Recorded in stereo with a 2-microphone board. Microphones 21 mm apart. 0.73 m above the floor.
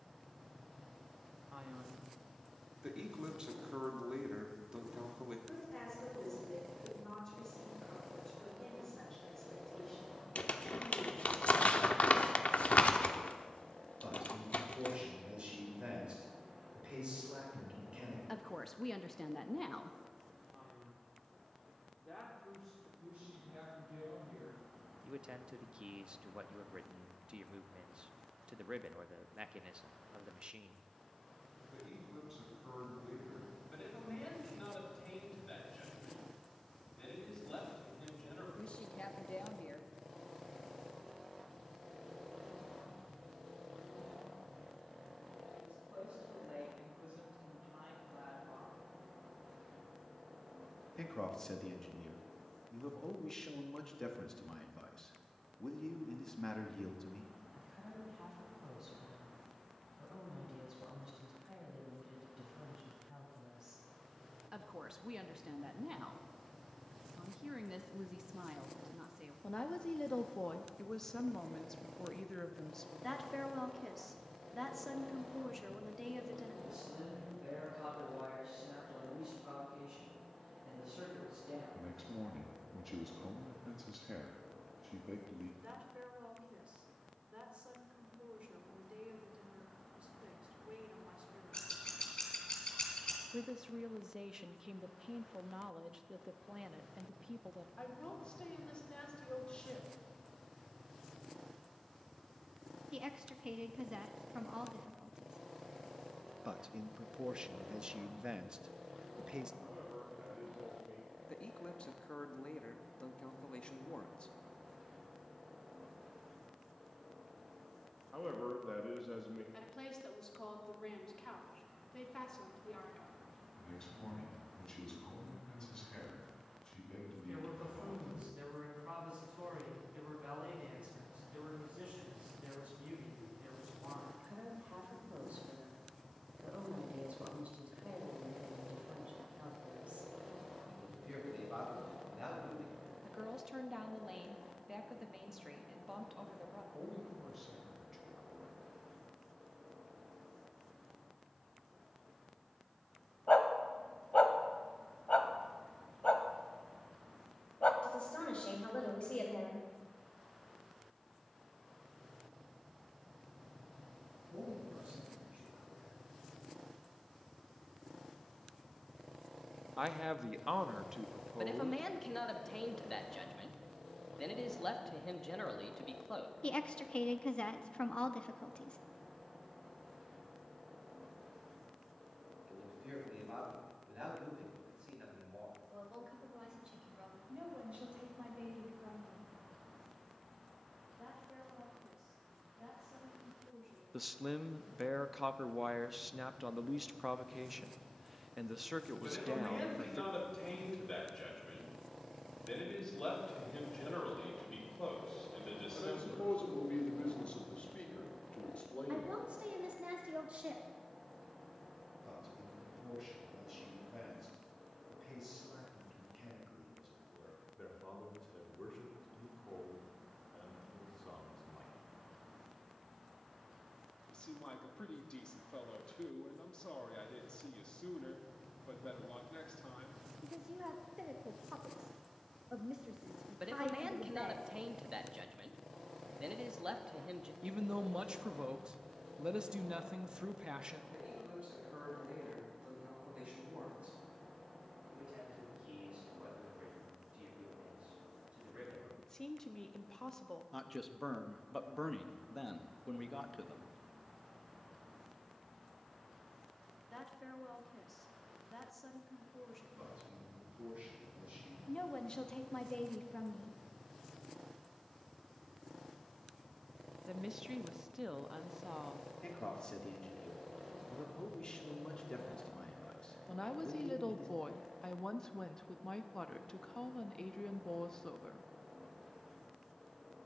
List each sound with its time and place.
1.5 s a man speaking: 45° right (ahead or behind), 1.0 m
2.8 s a man speaking: 35° right (ahead or behind), 1.5 m
5.5 s a woman speaking: 15° left (ahead or behind), 7 m
10.3 s crumpling: 75° left (ahead or behind), 0.7 m
14.0 s a man speaking: 50° right (ahead or behind), 3.5 m
18.3 s a woman speaking: 10° left (ahead or behind), 0.5 m
20.5 s a man speaking: centre (ahead or behind), 1.8 m
23.0 s a woman speaking: 85° right, 5.5 m
25.0 s a man speaking: 45° right (ahead or behind), 0.5 m
31.7 s a man speaking: 15° right (ahead or behind), 6 m
33.7 s a man speaking: 20° left (ahead or behind), 5.5 m
38.6 s a woman speaking: 50° left (ahead or behind), 1.1 m
45.5 s a woman speaking: 70° right (ahead or behind), 6 m
51.0 s a man speaking: 20° left (ahead or behind), 1.3 m
57.5 s a woman speaking: 25° right (ahead or behind), 5 m
64.5 s a woman speaking: 25° right (ahead or behind), 0.8 m
69.4 s a woman speaking: 45° left (ahead or behind), 0.6 m
70.8 s a woman speaking: 15° left (ahead or behind), 0.8 m
73.0 s a woman speaking: centre (ahead or behind), 1.2 m
76.6 s a man speaking: 30° right (ahead or behind), 6.5 m
81.8 s a man speaking: 10° right (ahead or behind), 1.0 m
85.6 s a woman speaking: 55° right (ahead or behind), 2 m
91.5 s scissors: 40° left (ahead or behind), 3 m
93.3 s a woman speaking: 25° right (ahead or behind), 0.6 m
97.8 s a woman speaking: 45° left (ahead or behind), 2 m
102.9 s a woman speaking: 35° right (ahead or behind), 0.8 m
106.5 s a man speaking: 35° right (ahead or behind), 0.5 m
109.6 s a man speaking: 80° right, 6 m
111.3 s a man speaking: 50° left (ahead or behind), 0.8 m
118.1 s a man speaking: centre (ahead or behind), 1.1 m
119.5 s a woman speaking: 20° left (ahead or behind), 1.9 m
123.6 s a man speaking: 25° left (ahead or behind), 5 m
127.3 s a man speaking: 60° right (ahead or behind), 5 m
134.1 s a woman speaking: 75° right (ahead or behind), 3 m
140.7 s a man speaking: 15° right (ahead or behind), 4.5 m
143.0 s a woman speaking: 15° right (ahead or behind), 1.2 m
146.7 s a man speaking: 5° right (ahead or behind), 3 m
153.3 s a dog barking: 60° left (ahead or behind), 1.1 m
157.8 s a woman speaking: 50° left (ahead or behind), 2.5 m
164.3 s a man speaking: 85° right, 6 m
169.8 s a man speaking: 20° right (ahead or behind), 0.6 m
171.4 s a man speaking: 15° left (ahead or behind), 1.0 m
176.4 s a woman speaking: 50° left (ahead or behind), 0.7 m
182.5 s a man speaking: 45° right (ahead or behind), 4.5 m
185.7 s a woman speaking: 30° right (ahead or behind), 2.5 m
187.3 s a woman speaking: 65° right (ahead or behind), 3.5 m
191.0 s a woman speaking: 25° right (ahead or behind), 1.7 m
193.9 s a man speaking: 5° right (ahead or behind), 0.6 m
199.0 s a man speaking: 20° left (ahead or behind), 4 m
205.7 s a man speaking: 60° left (ahead or behind), 1.9 m
208.9 s a woman speaking: 65° right (ahead or behind), 1.3 m
212.0 s a man speaking: 10° right (ahead or behind), 4.5 m
217.6 s a man speaking: 15° left (ahead or behind), 2 m
224.1 s a man speaking: 40° left (ahead or behind), 1.1 m
230.2 s a woman speaking: 30° right (ahead or behind), 0.8 m
233.4 s a man speaking: 35° right (ahead or behind), 0.9 m
237.4 s a man speaking: 40° right (ahead or behind), 0.6 m
240.9 s a man speaking: 65° right (ahead or behind), 6.5 m
244.9 s a man speaking: 60° right (ahead or behind), 6 m
249.0 s a woman speaking: 25° left (ahead or behind), 0.9 m
250.5 s a man speaking: 5° left (ahead or behind), 0.7 m
256.9 s a woman speaking: centre (ahead or behind), 1.4 m
259.8 s a man speaking: 70° right (ahead or behind), 5.5 m
261.7 s a woman speaking: 35° left (ahead or behind), 1.0 m
267.1 s a woman speaking: 20° right (ahead or behind), 0.6 m
269.2 s a man speaking: 40° left (ahead or behind), 1.7 m
273.3 s a woman speaking: 25° left (ahead or behind), 0.6 m